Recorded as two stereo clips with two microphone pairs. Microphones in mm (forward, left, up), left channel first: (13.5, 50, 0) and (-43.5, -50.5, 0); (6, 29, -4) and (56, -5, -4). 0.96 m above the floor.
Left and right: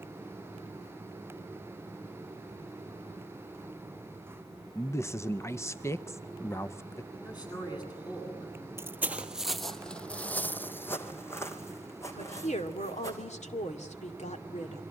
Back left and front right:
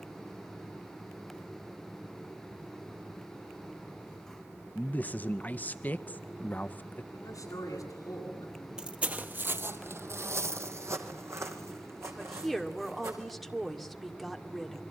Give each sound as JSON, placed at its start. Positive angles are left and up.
{"t": 4.8, "sound": "a man speaking", "azimuth_deg": 105, "distance_m": 0.7}
{"t": 7.1, "sound": "a man speaking", "azimuth_deg": 115, "distance_m": 9.5}
{"t": 8.8, "sound": "footsteps", "azimuth_deg": -85, "distance_m": 1.0}
{"t": 12.2, "sound": "a woman speaking", "azimuth_deg": 55, "distance_m": 2.0}